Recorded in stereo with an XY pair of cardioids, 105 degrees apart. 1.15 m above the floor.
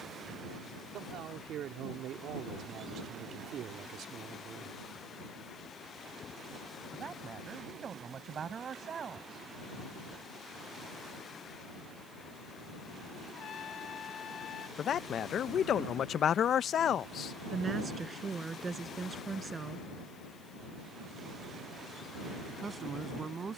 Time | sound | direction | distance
0.9 | a man speaking | 70° right | ?
6.9 | a man speaking | 45° right | ?
13.3 | a trumpet | 60° left | ?
14.8 | a man speaking | 55° left | ?
17.5 | a woman speaking | 30° right | ?
22.5 | a man speaking | 35° right | ?